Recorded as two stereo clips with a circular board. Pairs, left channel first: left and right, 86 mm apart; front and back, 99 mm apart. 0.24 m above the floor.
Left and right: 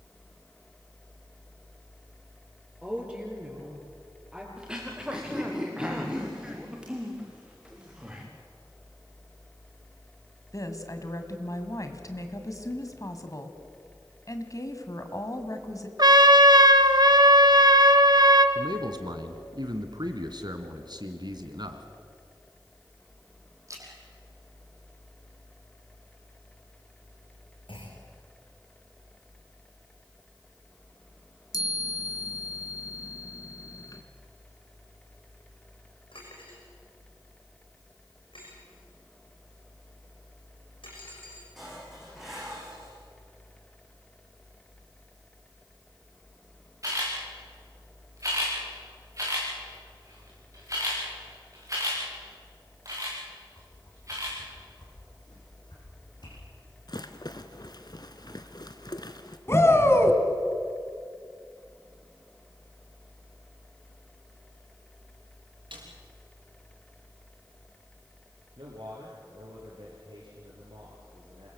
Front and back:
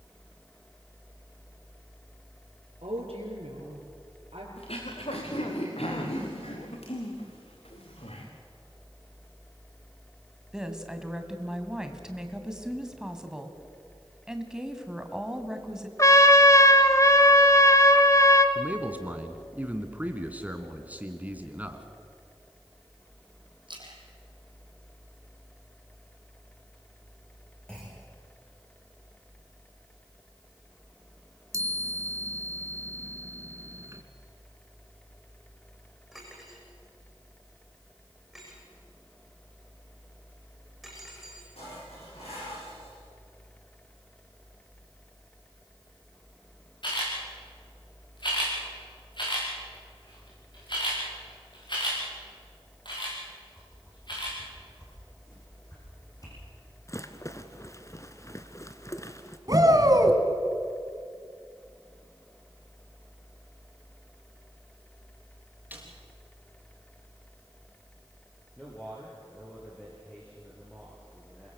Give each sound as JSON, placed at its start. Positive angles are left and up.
{"t": 2.8, "sound": "a woman speaking", "azimuth_deg": -165, "distance_m": 5.5}
{"t": 4.6, "sound": "throat clearing", "azimuth_deg": -10, "distance_m": 4.0}
{"t": 10.5, "sound": "a woman speaking", "azimuth_deg": 100, "distance_m": 1.9}
{"t": 16.0, "sound": "a trumpet", "azimuth_deg": -55, "distance_m": 1.2}
{"t": 18.6, "sound": "a man speaking", "azimuth_deg": -105, "distance_m": 2.0}
{"t": 23.7, "sound": "a splash", "azimuth_deg": -145, "distance_m": 4.0}
{"t": 27.7, "sound": "a clunk", "azimuth_deg": 80, "distance_m": 5.5}
{"t": 31.5, "sound": "a chime", "azimuth_deg": 125, "distance_m": 1.8}
{"t": 36.1, "sound": "cutlery clinking", "azimuth_deg": 90, "distance_m": 7.0}
{"t": 41.6, "sound": "dishes clattering", "azimuth_deg": -5, "distance_m": 9.5}
{"t": 46.8, "sound": "a camera shutter", "azimuth_deg": -40, "distance_m": 7.5}
{"t": 53.6, "sound": "a whoosh", "azimuth_deg": 55, "distance_m": 8.0}
{"t": 56.9, "sound": "a rattle", "azimuth_deg": 55, "distance_m": 1.2}
{"t": 59.5, "sound": "a shout", "azimuth_deg": 140, "distance_m": 2.0}
{"t": 65.7, "sound": "a snare drum", "azimuth_deg": -105, "distance_m": 5.5}
{"t": 68.6, "sound": "a man speaking", "azimuth_deg": -75, "distance_m": 4.5}